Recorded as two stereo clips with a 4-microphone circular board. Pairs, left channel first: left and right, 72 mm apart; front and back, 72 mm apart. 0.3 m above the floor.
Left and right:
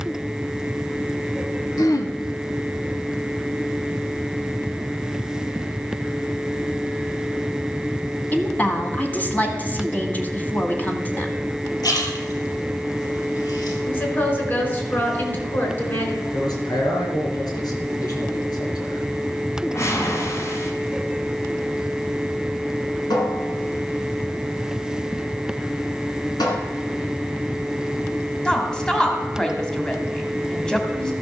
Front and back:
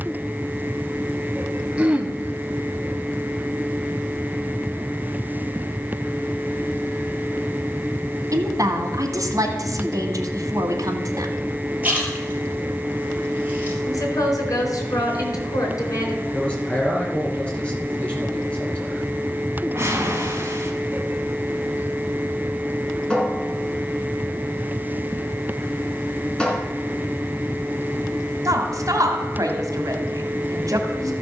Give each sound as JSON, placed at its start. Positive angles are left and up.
{"t": 1.8, "sound": "throat clearing", "azimuth_deg": 110, "distance_m": 0.9}
{"t": 8.3, "sound": "a woman speaking", "azimuth_deg": 150, "distance_m": 2.0}
{"t": 11.8, "sound": "a splash", "azimuth_deg": 110, "distance_m": 3.5}
{"t": 13.9, "sound": "a woman speaking", "azimuth_deg": 30, "distance_m": 4.0}
{"t": 16.3, "sound": "a man speaking", "azimuth_deg": 70, "distance_m": 5.0}
{"t": 19.6, "sound": "a whoosh", "azimuth_deg": 130, "distance_m": 2.0}
{"t": 23.1, "sound": "a cupboard door", "azimuth_deg": 75, "distance_m": 3.5}
{"t": 28.4, "sound": "a woman speaking", "azimuth_deg": 165, "distance_m": 2.5}